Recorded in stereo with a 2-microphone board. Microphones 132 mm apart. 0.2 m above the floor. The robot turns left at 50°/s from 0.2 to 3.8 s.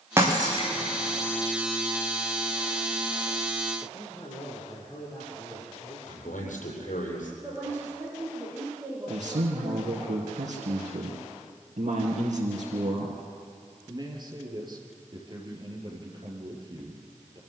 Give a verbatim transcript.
Going to Paris. So when you're searching for Tuesday, what I do you assume do? I'll look for Pestington. Mine isn't this war. May I say this? If there be anybody to come with you,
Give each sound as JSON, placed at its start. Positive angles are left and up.
{"t": 0.2, "sound": "breaking glass", "side_deg": -20, "distance_m": 8.0}
{"t": 3.8, "sound": "a man speaking", "side_deg": 30, "distance_m": 5.5}
{"t": 6.1, "sound": "a man speaking", "side_deg": 75, "distance_m": 7.5}
{"t": 7.4, "sound": "a woman speaking", "side_deg": -15, "distance_m": 7.0}
{"t": 9.1, "sound": "a man speaking", "side_deg": -60, "distance_m": 3.5}
{"t": 13.9, "sound": "a man speaking", "side_deg": -35, "distance_m": 5.0}